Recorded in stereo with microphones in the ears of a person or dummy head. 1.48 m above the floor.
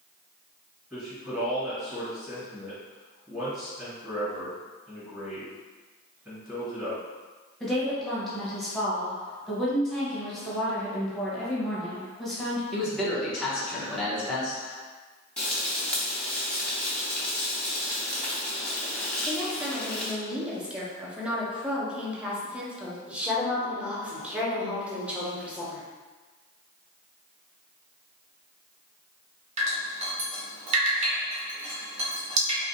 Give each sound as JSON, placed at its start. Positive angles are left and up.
{"t": 0.9, "sound": "a man speaking", "side_deg": 0, "distance_m": 1.3}
{"t": 7.6, "sound": "a woman speaking", "side_deg": 0, "distance_m": 1.1}
{"t": 12.7, "sound": "a man speaking", "side_deg": 5, "distance_m": 0.9}
{"t": 15.4, "sound": "frying", "side_deg": 5, "distance_m": 0.6}
{"t": 19.2, "sound": "a woman speaking", "side_deg": -10, "distance_m": 0.6}
{"t": 23.1, "sound": "a woman speaking", "side_deg": -10, "distance_m": 0.8}
{"t": 29.6, "sound": "dripping", "side_deg": -45, "distance_m": 0.7}